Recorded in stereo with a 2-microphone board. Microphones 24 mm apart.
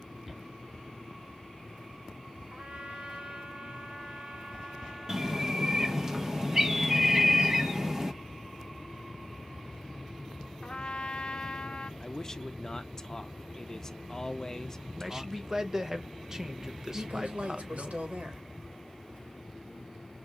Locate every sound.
0.2 s footsteps: 15° right (ahead or behind), 1.7 m; by 2.0 s 45° right (ahead or behind), 3 m
2.5 s a trumpet: 60° right (ahead or behind), 4 m
5.1 s a bird: 20° right (ahead or behind), 1.0 m
10.6 s a trumpet: 40° left (ahead or behind), 0.7 m
12.0 s a man speaking: 20° left (ahead or behind), 0.6 m
15.0 s a man speaking: 20° right (ahead or behind), 0.9 m
16.9 s a woman speaking: 70° right (ahead or behind), 2 m